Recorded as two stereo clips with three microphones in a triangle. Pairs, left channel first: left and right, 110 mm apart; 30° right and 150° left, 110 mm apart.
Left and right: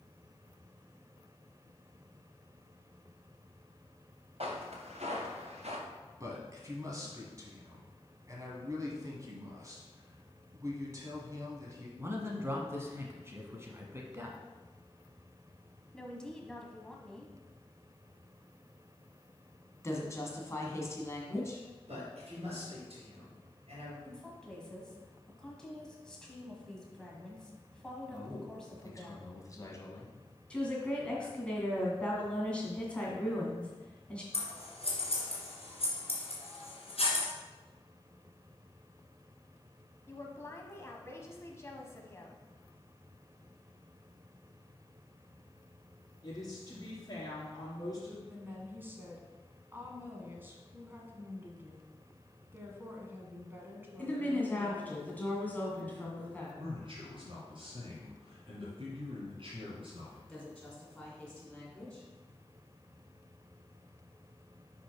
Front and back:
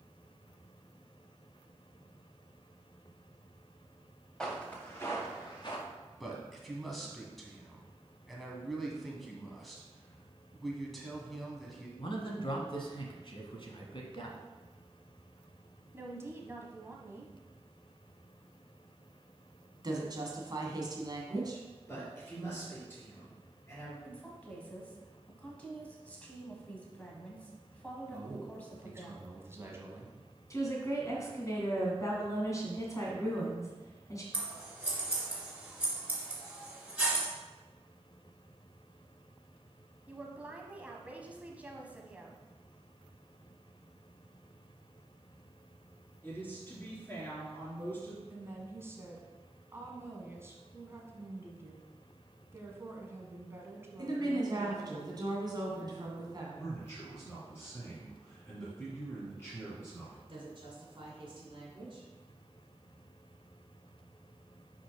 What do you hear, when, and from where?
4.4 s footsteps: 110° right, 3 m; by 5.8 s 70° right, 2.5 m
6.2 s a man speaking: 120° right, 1.6 m
12.0 s a man speaking: 30° right, 1.4 m
15.9 s a woman speaking: 160° left, 1.0 m
19.8 s a woman speaking: 135° left, 1.5 m
21.9 s a man speaking: 90° right, 3.5 m
24.1 s a woman speaking: 20° left, 1.6 m
28.1 s a man speaking: 105° left, 1.4 m
30.5 s a woman speaking: 15° left, 1.8 m
34.3 s scissors: 75° left, 2.5 m
40.1 s a woman speaking: 95° left, 1.0 m
46.2 s a woman speaking: 40° left, 2.5 m
48.3 s a woman speaking: 150° right, 1.4 m
54.0 s a woman speaking: 155° left, 2 m
56.6 s a man speaking: 90° right, 2.5 m
60.3 s a woman speaking: 175° left, 2 m